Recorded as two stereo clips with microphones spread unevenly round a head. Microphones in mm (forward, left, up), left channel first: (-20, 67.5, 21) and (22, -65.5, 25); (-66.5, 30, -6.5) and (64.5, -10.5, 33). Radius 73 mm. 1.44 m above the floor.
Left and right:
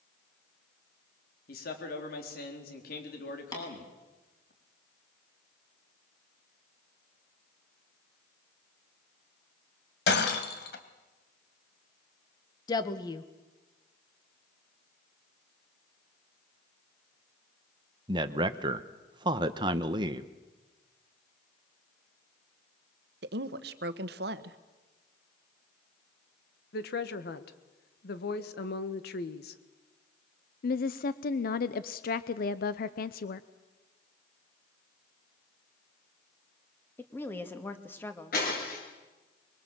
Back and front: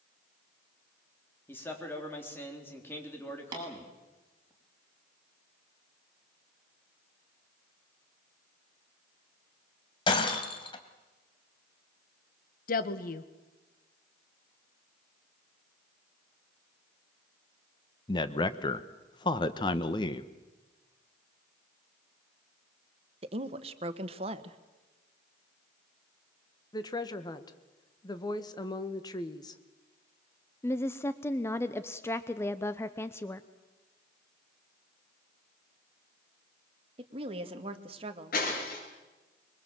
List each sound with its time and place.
1.5 s a man speaking: 90° left, 4 m
3.5 s tapping: 45° left, 6.5 m
10.1 s breaking glass: 100° left, 2.5 m
12.7 s a woman speaking: 170° left, 1.6 m
18.1 s a man speaking: 135° right, 1.0 m
23.2 s a woman speaking: 70° right, 1.3 m
26.7 s a woman speaking: 105° left, 1.5 m
30.6 s a woman speaking: 95° left, 0.8 m
37.0 s a woman speaking: 30° left, 1.8 m
38.3 s breaking glass: 135° left, 8.5 m